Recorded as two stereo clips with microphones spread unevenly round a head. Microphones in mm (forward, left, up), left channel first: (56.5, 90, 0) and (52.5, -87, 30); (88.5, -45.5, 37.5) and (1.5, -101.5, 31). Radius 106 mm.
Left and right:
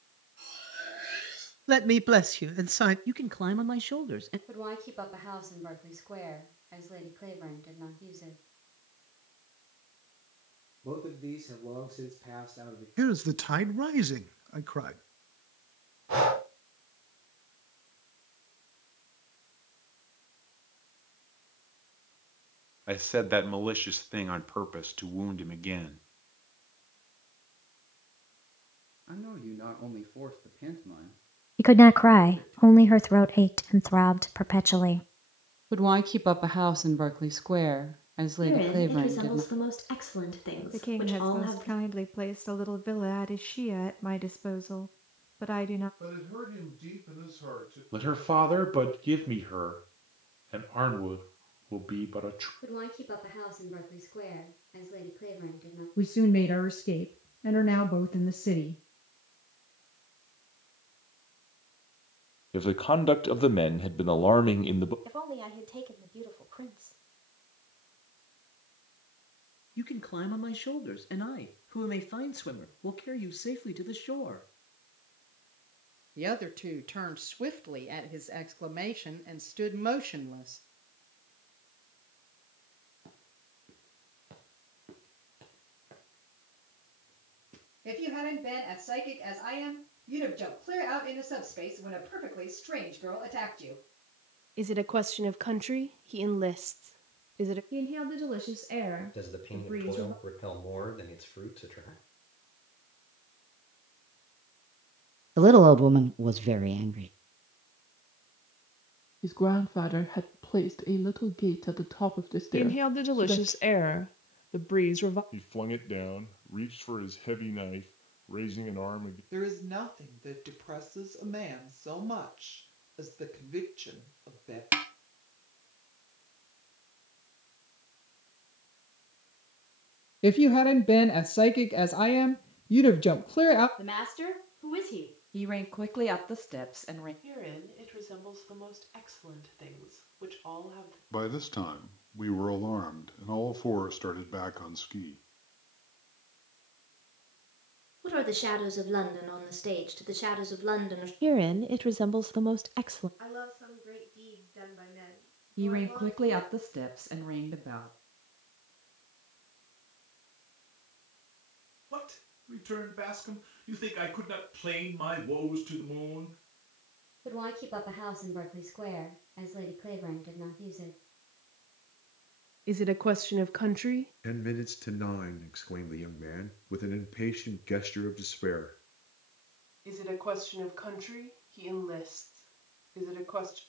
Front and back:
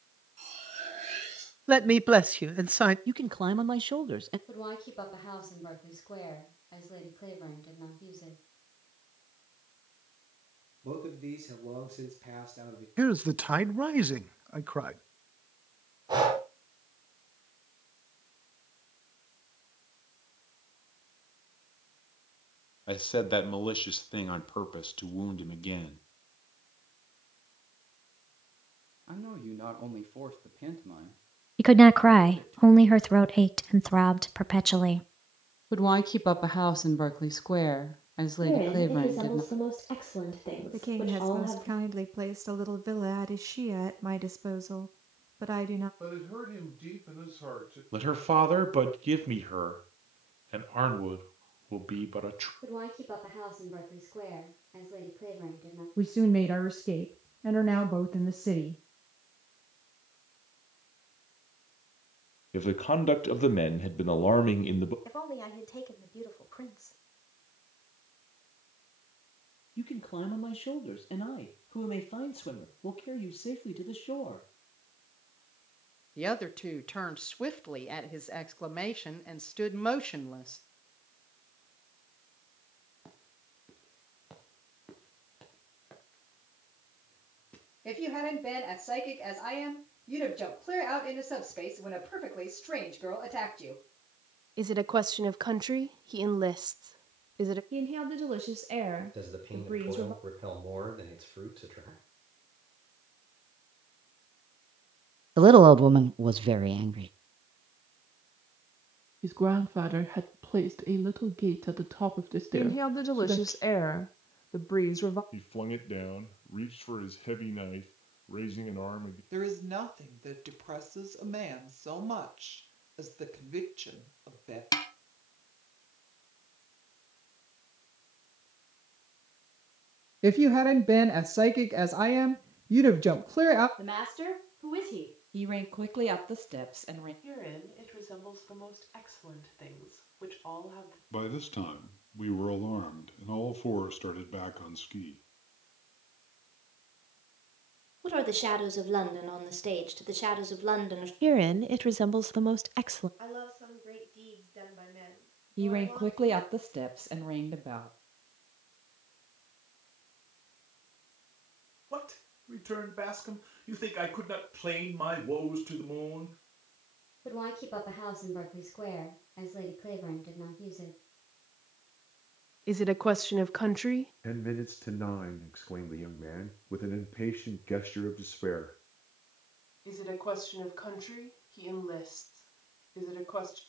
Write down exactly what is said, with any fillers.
Let me bless you and sign. You can climb on my shoulders. And But why keep up a house in Berkeley Square, as Lady Clavering did not use it? Both of these have long since passed out of. Here's the tide rising, I cried. I said that malicious thing on purpose to wound him again. I know you not only forced the pantomime. She could not cry, only her throat ached and throbbed perpetually. But why keep up a house in Berkeley Square, as Lady Herein Clavering it resembles did not? The most excellent things. The king which has all most have... kindly placed a little villa at Ischia at my disposal, but I do not. But it hurt him deep in his heart. To... Let her father but give me her, and Arnwood will be but a. Tr- but why keep up a house in Berkeley Square, as Lady Clavering did not? We soon made our escape, and are now both in the city. If the conduct of the men had been alarming in the book. If only I had taken the beautiful prince. You can climb on my shoulders, and I, who am a fine swimmer, will carry you safely to the shore. The other two turned swiftly at his exclamation and stood motionless. If you hadn't been as psychic as I am, you'd have jumped clear out into subspace when a perfectly strange girl attacked you. Is it a question of country? He enlists. Is it a... He inhaled the delicious air. Does the pain of toil repel more than its fruits attract? The little old woman was very angry. His grandfather had placed a little gate at the top of the stair. He inhaled the delicious so that... air. The breeze revived. He flung it down, reached for his heavy knife, raising an arm again. There is nothing that depresses a man so much as the conviction of bad. If you hadn't been as psychic as I am, you'd have jumped clear out. The master? Who is he? He ran quickly up the steps and ran. Herein it resembles the most excellent things, which all have. By this time, we were alarmed, and all four started back on ski. What are the shadows of London on the stage to the shadows of London? Herein it resembles the most excellent. I love some great deeds done by men. He ran quickly up the steps and reined about. What? Returned Bascom. You think I could not plain my woes to the moon? But why keep up a house in Berkeley Square, as Lady Clavering did not use it? Is it a question of country? Ten minutes to nine, exclaimed the young man, with an impatient gesture of despair. Is it a question of country? He enlists. Is it a question...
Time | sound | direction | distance
0.4 | cutlery clinking | 140° right | 6 m
1.7 | a man speaking | 70° right | 0.7 m
3.1 | a man speaking | 120° right | 0.6 m
4.5 | a woman speaking | 15° right | 5.5 m
10.8 | a man speaking | 165° right | 2.5 m
13.0 | a man speaking | 70° right | 0.9 m
16.1 | breathing | 95° right | 6.5 m
22.9 | a man speaking | 10° right | 1.5 m
29.1 | a man speaking | 145° right | 2.5 m
31.6 | a woman speaking | 120° left | 0.5 m
35.7 | a woman speaking | 20° right | 1.4 m
38.4 | a woman speaking | 100° left | 2.5 m
40.7 | a woman speaking | 160° left | 0.8 m
46.0 | a man speaking | 70° right | 5.5 m
47.9 | a man speaking | 160° right | 2 m
52.6 | a woman speaking | 135° left | 3.5 m
56.0 | a woman speaking | 125° left | 1.1 m
62.5 | a man speaking | 30° left | 1.5 m
65.0 | a woman speaking | 25° right | 3.5 m
69.8 | a man speaking | 75° left | 2.5 m
76.2 | a woman speaking | 50° right | 1.7 m
83.0 | footsteps | 65° right | 6 m
87.8 | a woman speaking | 65° right | 8 m
94.6 | a woman speaking | 145° right | 0.7 m
97.7 | a woman speaking | 145° right | 1.7 m
99.1 | a man speaking | 155° left | 4 m
105.4 | a woman speaking | 150° right | 0.7 m
109.2 | a woman speaking | 150° left | 0.7 m
112.5 | a woman speaking | 85° left | 0.8 m
115.3 | a man speaking | 45° left | 1.4 m
119.3 | a woman speaking | 150° right | 3 m
124.7 | a snare drum | 15° right | 1.6 m
130.2 | a woman speaking | 150° left | 0.6 m
133.8 | a woman speaking | 150° left | 4 m
135.3 | a woman speaking | 175° left | 1.8 m
137.2 | a woman speaking | 40° right | 9 m
141.1 | a man speaking | 25° left | 1.8 m
148.0 | a woman speaking | 140° right | 3 m
151.2 | a woman speaking | 160° right | 0.6 m
153.2 | a woman speaking | 135° right | 6 m
155.6 | a woman speaking | 120° right | 1.5 m
161.9 | a man speaking | 80° right | 5 m
167.2 | a woman speaking | 30° right | 5 m
172.7 | a woman speaking | 60° right | 0.8 m
174.2 | a man speaking | 110° left | 1.7 m
179.8 | a woman speaking | 20° right | 8.5 m